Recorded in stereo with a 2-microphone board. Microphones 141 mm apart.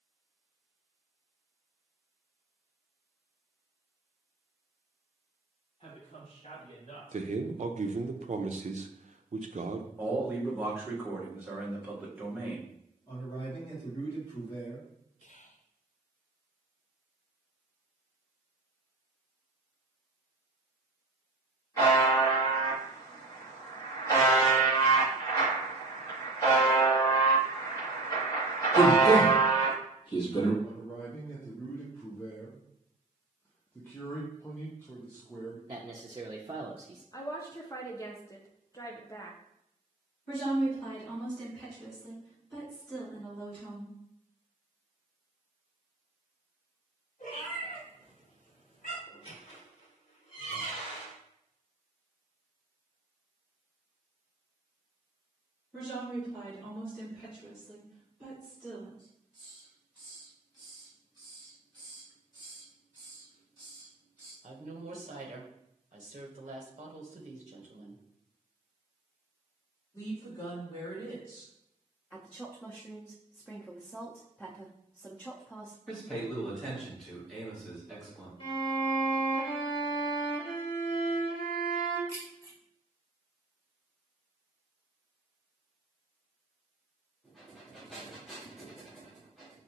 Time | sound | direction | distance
5.8 | a man speaking | 40° left (ahead or behind) | 1.5 m
7.1 | a man speaking | 60° right (ahead or behind) | 0.5 m
10.0 | a man speaking | 10° right (ahead or behind) | 1.2 m
13.1 | a man speaking | 20° left (ahead or behind) | 2 m
15.2 | whispering | 60° left (ahead or behind) | 0.6 m
21.8 | a buzzer | 25° left (ahead or behind) | 2 m
28.8 | a man speaking | 35° left (ahead or behind) | 1.9 m
30.6 | a man speaking | 15° left (ahead or behind) | 0.8 m
35.7 | a man speaking | 30° right (ahead or behind) | 0.5 m
37.1 | a woman speaking | 25° left (ahead or behind) | 0.6 m
40.3 | a woman speaking | 10° left (ahead or behind) | 2.5 m
47.2 | a cat meowing | 70° left (ahead or behind) | 2 m
49.1 | a squeak | 45° left (ahead or behind) | 1.6 m
55.7 | a woman speaking | centre (ahead or behind) | 2.5 m
59.0 | a hiss | 30° right (ahead or behind) | 2.0 m
64.4 | a woman speaking | 55° right (ahead or behind) | 1.0 m
69.9 | a woman speaking | 25° left (ahead or behind) | 2.5 m
72.1 | a woman speaking | 5° left (ahead or behind) | 0.6 m
75.9 | a man speaking | centre (ahead or behind) | 2.0 m
78.4 | a violin | 40° left (ahead or behind) | 1.2 m
82.1 | keys jangling | 25° right (ahead or behind) | 0.9 m
87.2 | breathing | 5° left (ahead or behind) | 1.8 m